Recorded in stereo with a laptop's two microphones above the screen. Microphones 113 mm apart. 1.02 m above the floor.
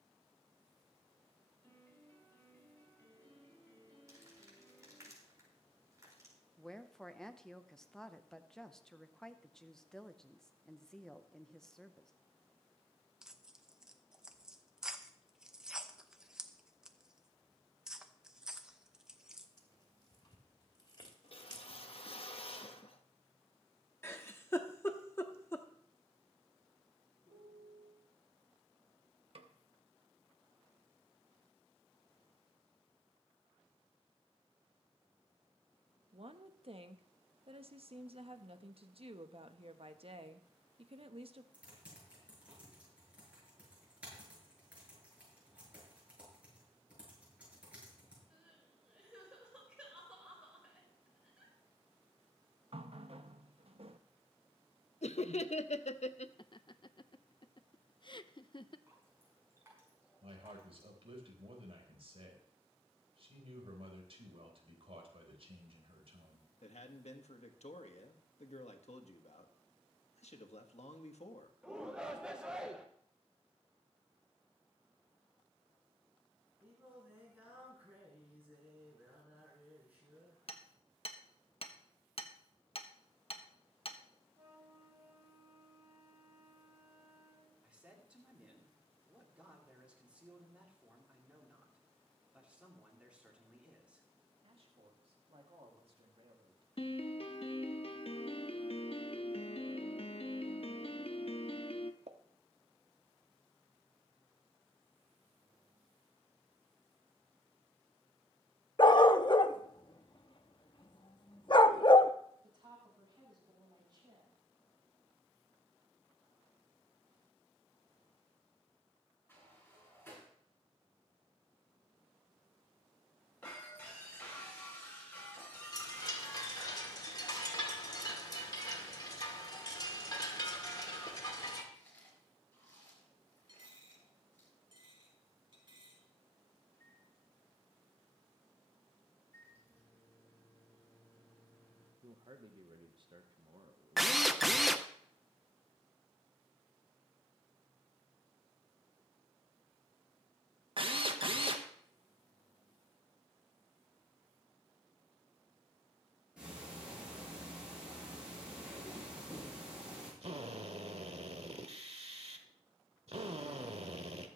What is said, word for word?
Wherefore Antiochus thought it but just to requite the Jews' diligence and zeal in his service. One would think that as he seems to have nothing to do about here by day, he could at least... My heart was uplifted more than I can say. She knew her mother too well to be caught by the change in her tone. If it hadn't been for Victoria, the girl I told you about, I should have left long before. Who goes this way? People think I'm crazy, but I'm not really sure. I said to my men, what god there is concealed in that form I know not. But someone there certainly is. Ashfords, like all Western railroads. The top of her head is below my chin. You'll hardly be ready to start tomorrow.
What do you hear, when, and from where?
1.6 s a piano: 20° left (ahead or behind), 5.5 m
4.1 s crumpling: 30° right (ahead or behind), 4.5 m
6.6 s a woman speaking: 5° left (ahead or behind), 0.7 m
13.2 s tearing paper: 5° right (ahead or behind), 0.6 m
19.6 s tearing paper: 40° left (ahead or behind), 2.5 m
21.2 s a whoosh: 60° left (ahead or behind), 0.8 m
24.0 s a giggle: 25° left (ahead or behind), 0.8 m
27.3 s a piano: 15° right (ahead or behind), 8 m
29.4 s a snare drum: 55° right (ahead or behind), 1.0 m
36.1 s a woman speaking: 60° right (ahead or behind), 1.0 m
41.5 s typing on a keyboard: 10° right (ahead or behind), 7.5 m
48.3 s crying: 10° right (ahead or behind), 4.5 m
52.7 s a running tap: 60° right (ahead or behind), 0.8 m
55.0 s laughter: 80° left, 0.6 m
56.4 s laughter: 45° left (ahead or behind), 0.6 m
58.9 s dripping: 20° right (ahead or behind), 6.5 m
60.2 s a man speaking: 60° right (ahead or behind), 4 m
66.6 s a man speaking: 75° left (ahead or behind), 1.4 m
71.6 s a shout: 10° right (ahead or behind), 0.9 m
76.6 s singing: 15° right (ahead or behind), 4.5 m
80.5 s hammering: 60° left (ahead or behind), 1.1 m
84.3 s a flute: 25° right (ahead or behind), 2.5 m
87.6 s a man speaking: 10° right (ahead or behind), 2.5 m
94.4 s a man speaking: 55° right (ahead or behind), 2 m
96.8 s a piano: 60° left (ahead or behind), 0.6 m
102.1 s a pop: 65° right (ahead or behind), 0.8 m
108.8 s a dog barking: 45° left (ahead or behind), 0.6 m
112.4 s a woman speaking: 40° right (ahead or behind), 7.5 m
119.3 s a sliding door: 15° left (ahead or behind), 8 m
123.4 s breaking glass: 20° left (ahead or behind), 3.5 m
125.7 s a chime: 35° left (ahead or behind), 2.5 m
131.7 s chewing: 15° left (ahead or behind), 4 m
133.5 s a dropped coin: 45° right (ahead or behind), 4.5 m
136.7 s a microwave: 20° left (ahead or behind), 4 m
142.0 s a man speaking: 50° right (ahead or behind), 0.9 m
144.0 s a drill: centre (ahead or behind), 0.7 m
150.8 s a drill: 50° right (ahead or behind), 1.1 m
156.4 s ticking: 10° right (ahead or behind), 6 m
160.2 s a drill: 65° right (ahead or behind), 1.3 m